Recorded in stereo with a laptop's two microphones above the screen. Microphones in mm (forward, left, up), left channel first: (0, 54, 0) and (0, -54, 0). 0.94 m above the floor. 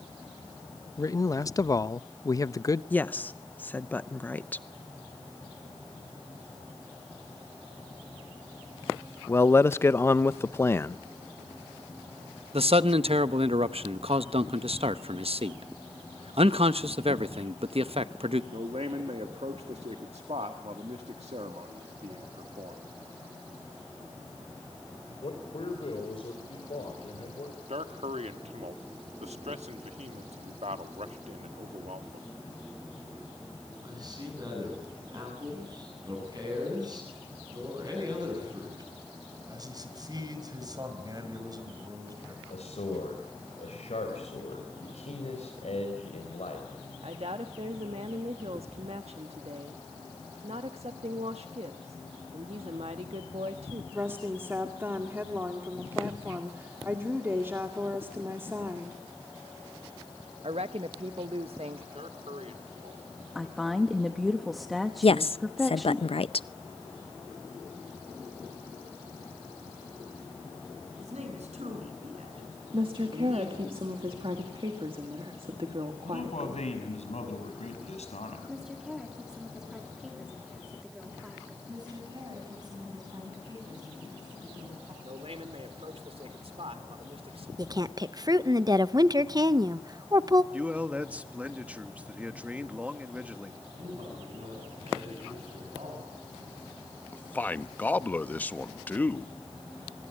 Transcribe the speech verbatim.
Written last of all, we have the good... Yes, said Button-Bright. Well, let us get on with the plan. The sudden and terrible interruption caused Duncan to start from his seat, unconscious of everything but the effect produced. No layman may approach the sacred spot while the mystic ceremony is being performed. What queer bills are fought in the work? Dark hurry and tumult, the stress and vehemence of the battle rushed in and overwhelmed them. I see neither apples, nor pears, nor any other fruit. As he succeeds his somnambulism grows great. A sword, a sharp sword, the keenest edge in life. I doubt if there's a man in the hills can match him today. Not excepting Wash Gibbs. And he's a mighty good boy, too. Thrusting Sabthon headlong from the platform, I drew Deja Thoris to my side. I reckon if people do think... I find in the beautiful statue... Yes, perfection. Said Button-Bright. His name is Tony. Mister Kara keeps some of his private papers in there, said the girl quietly. Corvain and his mother were greatly astonished. Mister Kara keeps some of his private papers in there, said the girl quietly. Mister Kara keeps some of his private papers in there. No layman may approach the sacred spot on a mystic... You can't pick fruit in the dead of winter, can you? Or pull... Ewell led splendid troops that he had trained long and rigidly. Fine gobbler, this one, too.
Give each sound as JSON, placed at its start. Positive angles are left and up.
{"t": 1.0, "sound": "a man speaking", "side_deg": 30, "distance_m": 0.6}
{"t": 2.9, "sound": "a woman speaking", "side_deg": 15, "distance_m": 0.7}
{"t": 9.3, "sound": "a man speaking", "side_deg": 20, "distance_m": 0.5}
{"t": 12.5, "sound": "a man speaking", "side_deg": -65, "distance_m": 0.8}
{"t": 18.5, "sound": "a man speaking", "side_deg": -70, "distance_m": 1.8}
{"t": 25.2, "sound": "a man speaking", "side_deg": 55, "distance_m": 4.5}
{"t": 27.7, "sound": "a man speaking", "side_deg": -80, "distance_m": 1.4}
{"t": 33.8, "sound": "a man speaking", "side_deg": -40, "distance_m": 9.0}
{"t": 39.5, "sound": "a man speaking", "side_deg": -35, "distance_m": 5.0}
{"t": 42.5, "sound": "a man speaking", "side_deg": 85, "distance_m": 4.5}
{"t": 47.0, "sound": "a woman speaking", "side_deg": -70, "distance_m": 1.2}
{"t": 53.9, "sound": "a woman speaking", "side_deg": -20, "distance_m": 2.0}
{"t": 60.4, "sound": "a woman speaking", "side_deg": -65, "distance_m": 0.6}
{"t": 61.9, "sound": "a man speaking", "side_deg": -70, "distance_m": 3.0}
{"t": 63.4, "sound": "a woman speaking", "side_deg": 0, "distance_m": 0.9}
{"t": 65.0, "sound": "a woman speaking", "side_deg": 60, "distance_m": 0.6}
{"t": 71.0, "sound": "a woman speaking", "side_deg": -80, "distance_m": 9.0}
{"t": 72.7, "sound": "a woman speaking", "side_deg": -55, "distance_m": 1.9}
{"t": 76.0, "sound": "a man speaking", "side_deg": 85, "distance_m": 6.0}
{"t": 78.5, "sound": "a woman speaking", "side_deg": -5, "distance_m": 2.5}
{"t": 81.7, "sound": "a woman speaking", "side_deg": -40, "distance_m": 8.0}
{"t": 85.0, "sound": "a man speaking", "side_deg": -65, "distance_m": 3.5}
{"t": 87.6, "sound": "a woman speaking", "side_deg": -35, "distance_m": 0.8}
{"t": 90.5, "sound": "a man speaking", "side_deg": -10, "distance_m": 1.6}
{"t": 93.8, "sound": "a man speaking", "side_deg": -75, "distance_m": 7.0}
{"t": 97.1, "sound": "a man speaking", "side_deg": 15, "distance_m": 1.0}